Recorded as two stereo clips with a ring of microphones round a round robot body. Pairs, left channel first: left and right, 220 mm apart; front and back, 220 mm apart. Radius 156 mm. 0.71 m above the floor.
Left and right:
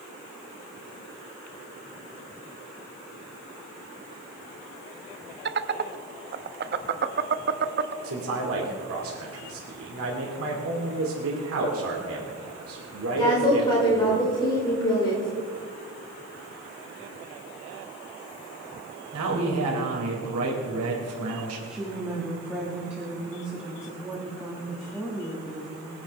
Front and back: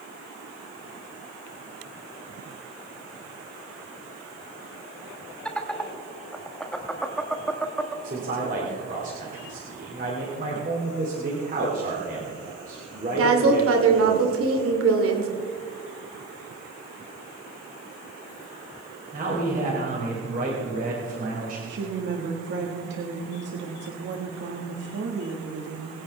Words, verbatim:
Since I like a cross-country skiing, I make my home in this big house our family has. Right Dazzled by their novelty and brilliance. Now we had on a bright red flannel shirt. Do you remember Fred and Terry incidents of what had gone before the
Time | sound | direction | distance
5.5 | laughter | 85° right | 0.9 m
8.0 | a man speaking | 120° right | 2 m
13.2 | a woman speaking | 165° left | 2.5 m
19.1 | a man speaking | 115° right | 3 m
21.7 | a woman speaking | 175° right | 1.5 m